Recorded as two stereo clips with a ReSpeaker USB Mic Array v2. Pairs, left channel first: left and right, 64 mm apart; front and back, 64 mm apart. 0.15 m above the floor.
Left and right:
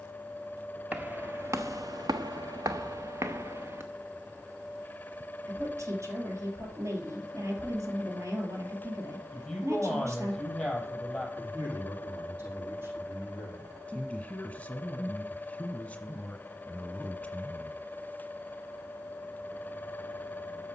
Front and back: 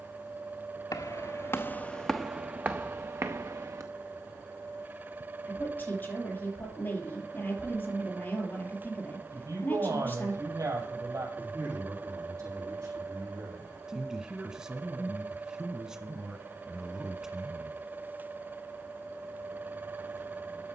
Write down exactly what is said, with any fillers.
I put teacher where he put lady, and I put in something of my own when I could think of it. If you And I go on changed and stuff. you have for the last computer working on it, it's only interested when you're ready. Seem to hear someone make a humorous remark in a low tone.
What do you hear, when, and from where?
0.9 s footsteps: 25° right, 1.0 m; by 3.8 s 140° right, 1.5 m
5.5 s a woman speaking: 60° right, 4.5 m
9.3 s a woman speaking: straight behind, 4.5 m
11.4 s a man speaking: 140° right, 6.5 m
13.9 s a man speaking: 125° left, 1.7 m